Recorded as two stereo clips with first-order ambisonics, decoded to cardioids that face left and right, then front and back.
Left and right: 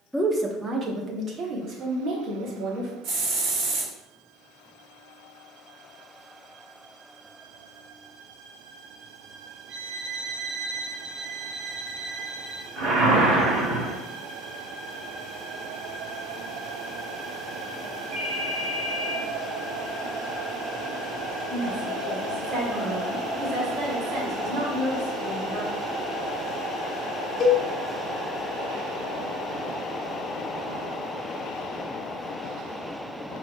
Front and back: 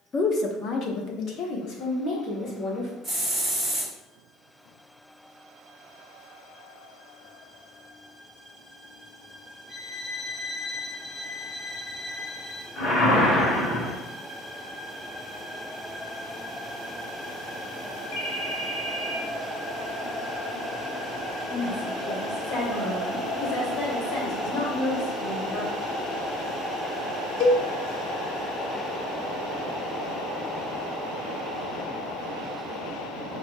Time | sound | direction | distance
0.1 | a woman speaking | 10° left | 0.5 m
3.0 | a hiss | 95° right | 1.2 m
9.7 | a violin | 60° right | 1.6 m
12.8 | a whoosh | 40° right | 2.5 m
18.1 | a ringtone | 5° left | 1.0 m
21.5 | a woman speaking | 35° right | 1.8 m
27.4 | a cowbell | 30° left | 0.6 m